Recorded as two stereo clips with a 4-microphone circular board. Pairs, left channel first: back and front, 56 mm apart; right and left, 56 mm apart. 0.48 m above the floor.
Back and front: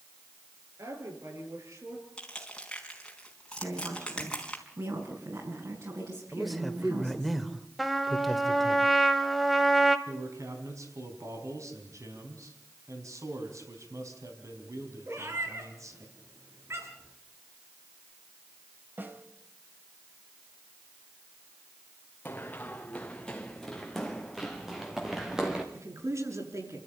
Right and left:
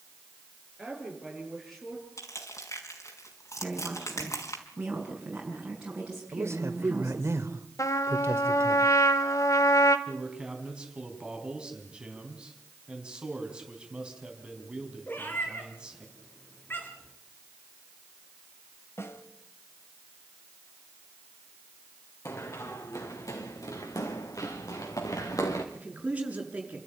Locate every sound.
0.8 s a woman speaking: 5° left, 8 m; by 2.0 s straight ahead, 8.5 m
2.2 s crushing: 105° right, 4.5 m
3.6 s a woman speaking: 15° left, 6 m
6.3 s a man speaking: 90° left, 2 m
7.8 s a trumpet: 90° right, 1.5 m
10.1 s a man speaking: 20° left, 4.5 m
15.1 s a cat meowing: 35° right, 4 m
19.0 s a snare drum: 50° right, 2 m
22.2 s running footsteps: 120° right, 3 m; by 25.6 s 80° right, 4.5 m
25.7 s a man speaking: 25° left, 6.5 m